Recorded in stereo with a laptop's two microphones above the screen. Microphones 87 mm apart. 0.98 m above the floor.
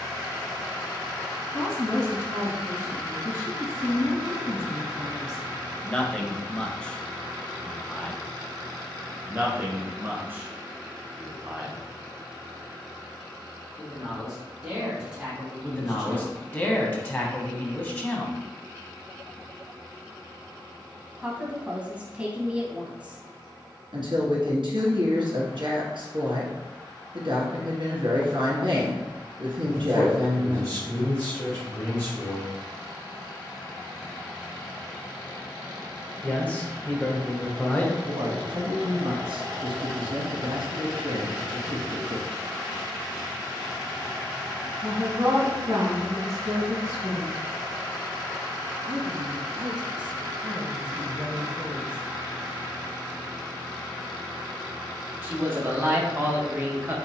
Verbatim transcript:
How's most of Todd patiently? Did she be seeing what happens in the photos? Would the novelist dare to tackle the Would the English novelist Channel? dare to tackle the English Channel? Hopper proposes taking me at once. Until within two years of Jack's flight, the doctor had been a very fine man with whom The Jack fourth is a managed. smooth stretch green score. Jens Lieber will provide for twenty-two months. This will present the vascular sharing of the tooth report. A heroic found in disturbing swimming. Opening the uterus entirely to U F Os. She was of a light olive green color.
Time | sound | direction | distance
1.5 | a woman speaking | 40° left (ahead or behind) | 1.1 m
5.8 | a man speaking | 10° left (ahead or behind) | 0.5 m
9.3 | a man speaking | 25° right (ahead or behind) | 0.9 m
13.8 | a man speaking | 10° right (ahead or behind) | 1.9 m
15.6 | a man speaking | 25° left (ahead or behind) | 0.9 m
21.2 | a woman speaking | 15° right (ahead or behind) | 0.7 m
23.9 | a woman speaking | 70° right (ahead or behind) | 1.7 m
29.6 | a man speaking | 30° left (ahead or behind) | 1.7 m
36.2 | a man speaking | 15° left (ahead or behind) | 0.8 m
38.1 | a man speaking | 70° right (ahead or behind) | 1.0 m
44.8 | a woman speaking | 35° right (ahead or behind) | 0.8 m
48.8 | a woman speaking | 65° right (ahead or behind) | 1.0 m
55.2 | a man speaking | 25° right (ahead or behind) | 1.3 m